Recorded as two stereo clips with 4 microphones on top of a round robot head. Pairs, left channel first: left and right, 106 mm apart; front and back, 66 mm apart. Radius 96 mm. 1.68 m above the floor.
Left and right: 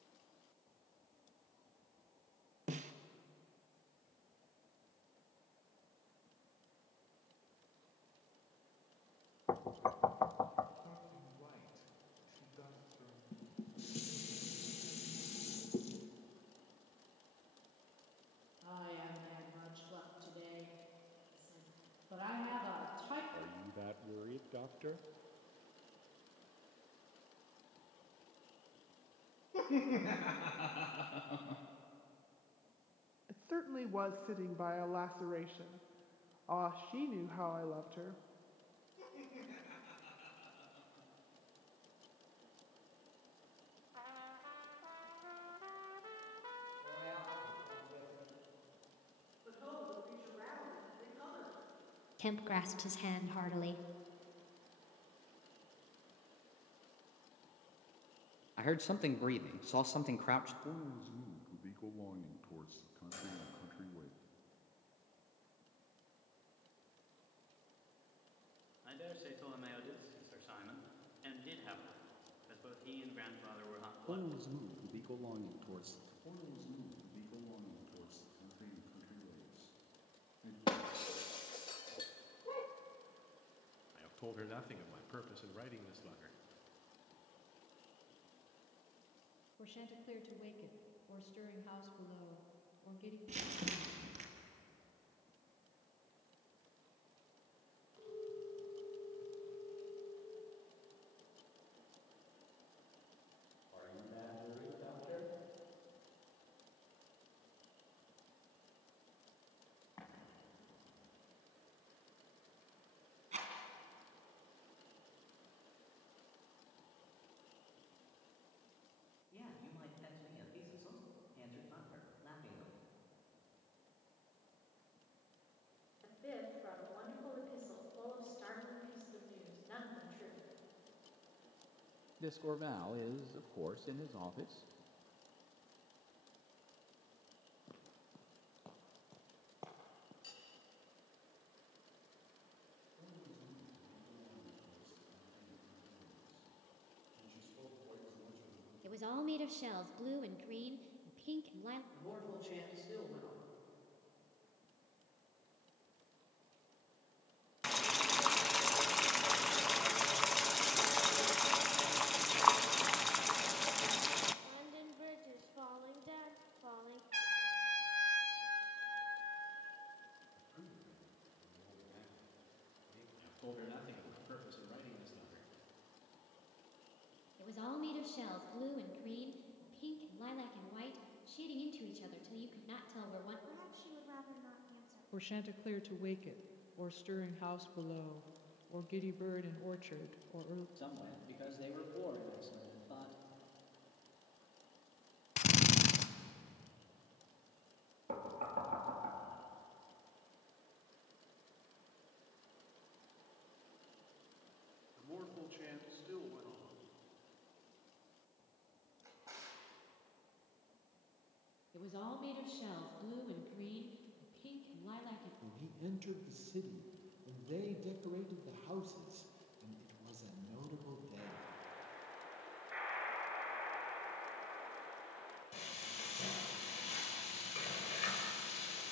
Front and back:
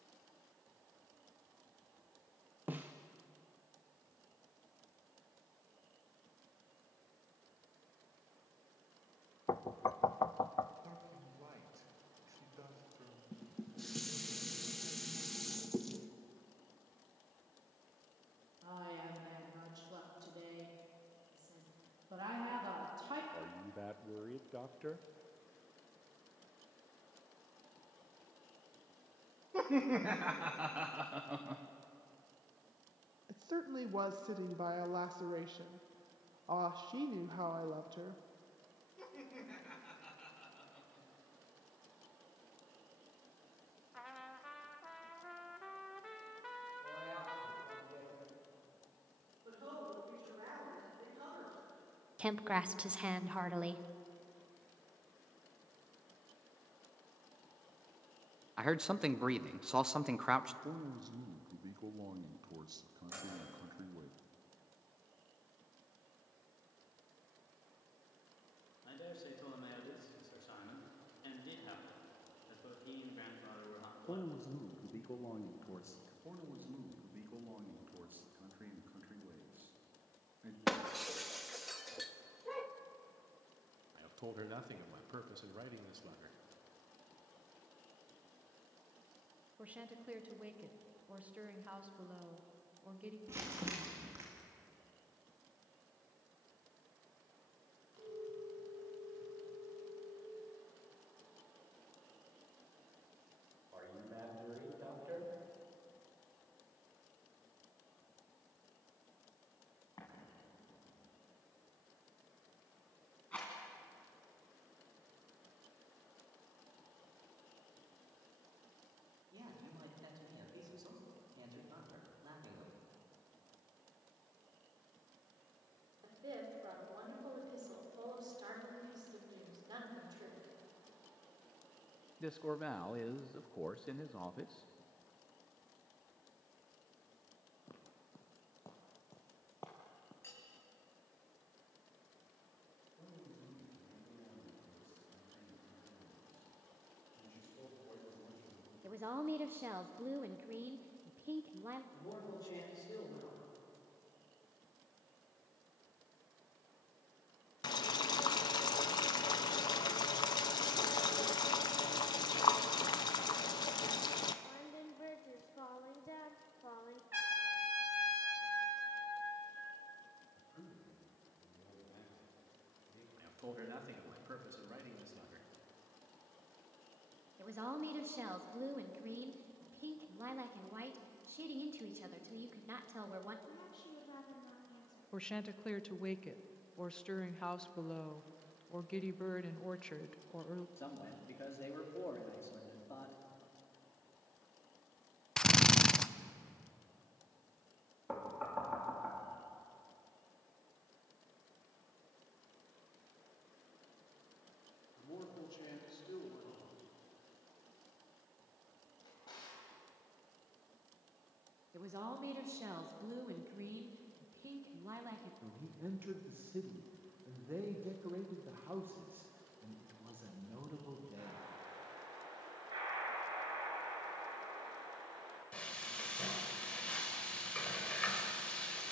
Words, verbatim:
Parking right. She does turn I haven't had much luck today, I said, but I have a type. Are you that worried, Doctor? It certainly was sitting by a laceration. Ah, she knew how I loved her. Kemp grasped his hand heartily. I heard something breathing, saw something crouched. Going resumed with equal longing towards the country and country way. I dare say Ptolemaio did see Sir Simon, and did have hope, as both he and grandfather were hot blood. Porter was moved with equal longing towards Porter was moved with equal longing towards the country and country ways. I have told her nothing of my purpose in writing this letter. For Chanticleer to waken, or stirring house below, or getting... Are you that worried, Doctor? Yeah, you might fetch me a piece of soap, answered Doctor, laughingly. The fifth brought a wonderful epistle full of startling pieces of news, none of them true. D'Escorval is, of course, in his office. Porter was moved with equal longing towards the country and country ways, and she spoke quite as much as a book. It was all made of shells, blue and green and pink and lilac. The mournful chant still went on. Brandenburg is falling down, falling. Approvingly, when the old man said, I have told her nothing of my purpose in writing this letter. It was all made of shells, blue and green and pink and lilac and white, shading into each other till you could not tell where one... Perhaps she would rather not answer. For Chanticleer to wake it, or stirring house below, or giddy bird in orchard, or early... Some went because they were poor in Iceland and thought... The mournful chant still went on. It was all made of shells, blue and green and pink and lilac and... When he entered the city, and they decorated the houses, and it was a notable day.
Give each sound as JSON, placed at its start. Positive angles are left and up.
{"t": 2.7, "sound": "a snare drum", "azimuth_deg": -105, "distance_m": 0.8}
{"t": 9.5, "sound": "knocking", "azimuth_deg": 30, "distance_m": 0.6}
{"t": 10.8, "sound": "a man speaking", "azimuth_deg": 150, "distance_m": 3.0}
{"t": 13.3, "sound": "dishes clattering", "azimuth_deg": 85, "distance_m": 0.8}
{"t": 18.6, "sound": "a woman speaking", "azimuth_deg": -145, "distance_m": 2.5}
{"t": 23.3, "sound": "a man speaking", "azimuth_deg": -90, "distance_m": 0.9}
{"t": 29.5, "sound": "laughter", "azimuth_deg": 110, "distance_m": 1.4}
{"t": 33.3, "sound": "a woman speaking", "azimuth_deg": -170, "distance_m": 0.9}
{"t": 39.0, "sound": "laughter", "azimuth_deg": 80, "distance_m": 7.0}
{"t": 43.9, "sound": "a trumpet", "azimuth_deg": -95, "distance_m": 0.8}
{"t": 46.8, "sound": "a woman speaking", "azimuth_deg": -120, "distance_m": 7.5}
{"t": 49.5, "sound": "a woman speaking", "azimuth_deg": -170, "distance_m": 7.5}
{"t": 52.2, "sound": "a woman speaking", "azimuth_deg": 110, "distance_m": 1.3}
{"t": 58.6, "sound": "a man speaking", "azimuth_deg": 105, "distance_m": 0.7}
{"t": 60.6, "sound": "a man speaking", "azimuth_deg": 165, "distance_m": 1.2}
{"t": 63.1, "sound": "a microwave", "azimuth_deg": 125, "distance_m": 8.5}
{"t": 68.8, "sound": "a man speaking", "azimuth_deg": -15, "distance_m": 3.5}
{"t": 74.1, "sound": "a man speaking", "azimuth_deg": -55, "distance_m": 1.5}
{"t": 76.2, "sound": "a man speaking", "azimuth_deg": 120, "distance_m": 3.0}
{"t": 80.7, "sound": "breaking glass", "azimuth_deg": 90, "distance_m": 1.1}
{"t": 84.0, "sound": "a man speaking", "azimuth_deg": 170, "distance_m": 1.3}
{"t": 89.6, "sound": "a woman speaking", "azimuth_deg": 115, "distance_m": 1.8}
{"t": 93.3, "sound": "crumpling", "azimuth_deg": -115, "distance_m": 2.0}
{"t": 98.0, "sound": "a phone ringing", "azimuth_deg": -150, "distance_m": 10.0}
{"t": 103.7, "sound": "a man speaking", "azimuth_deg": 135, "distance_m": 9.0}
{"t": 110.0, "sound": "an explosion", "azimuth_deg": 30, "distance_m": 4.5}
{"t": 113.3, "sound": "a rattle", "azimuth_deg": -80, "distance_m": 3.5}
{"t": 119.3, "sound": "a man speaking", "azimuth_deg": 165, "distance_m": 5.0}
{"t": 126.0, "sound": "a woman speaking", "azimuth_deg": 170, "distance_m": 5.5}
{"t": 132.2, "sound": "a man speaking", "azimuth_deg": -75, "distance_m": 0.5}
{"t": 137.7, "sound": "footsteps", "azimuth_deg": 40, "distance_m": 2.5}
{"t": 140.2, "sound": "a bell", "azimuth_deg": 50, "distance_m": 8.0}
{"t": 143.0, "sound": "a man speaking", "azimuth_deg": -60, "distance_m": 8.0}
{"t": 148.8, "sound": "a woman speaking", "azimuth_deg": -110, "distance_m": 1.1}
{"t": 151.9, "sound": "a man speaking", "azimuth_deg": 25, "distance_m": 6.0}
{"t": 157.6, "sound": "boiling", "azimuth_deg": 0, "distance_m": 0.9}
{"t": 164.4, "sound": "singing", "azimuth_deg": -55, "distance_m": 1.0}
{"t": 167.1, "sound": "a trumpet", "azimuth_deg": -110, "distance_m": 6.5}
{"t": 170.3, "sound": "a man speaking", "azimuth_deg": 25, "distance_m": 8.5}
{"t": 173.2, "sound": "a man speaking", "azimuth_deg": 140, "distance_m": 3.5}
{"t": 177.4, "sound": "a woman speaking", "azimuth_deg": 130, "distance_m": 2.5}
{"t": 183.5, "sound": "a woman speaking", "azimuth_deg": -30, "distance_m": 3.0}
{"t": 185.1, "sound": "a woman speaking", "azimuth_deg": 80, "distance_m": 1.0}
{"t": 190.8, "sound": "a man speaking", "azimuth_deg": 50, "distance_m": 4.0}
{"t": 195.4, "sound": "a drill", "azimuth_deg": 80, "distance_m": 0.7}
{"t": 198.1, "sound": "knocking", "azimuth_deg": -95, "distance_m": 3.5}
{"t": 205.0, "sound": "a man speaking", "azimuth_deg": -15, "distance_m": 3.5}
{"t": 209.0, "sound": "a drawer", "azimuth_deg": -30, "distance_m": 4.0}
{"t": 211.7, "sound": "a woman speaking", "azimuth_deg": 140, "distance_m": 2.0}
{"t": 215.4, "sound": "a man speaking", "azimuth_deg": -115, "distance_m": 2.0}
{"t": 221.2, "sound": "an explosion", "azimuth_deg": -170, "distance_m": 4.5}
{"t": 225.5, "sound": "frying", "azimuth_deg": 70, "distance_m": 5.0}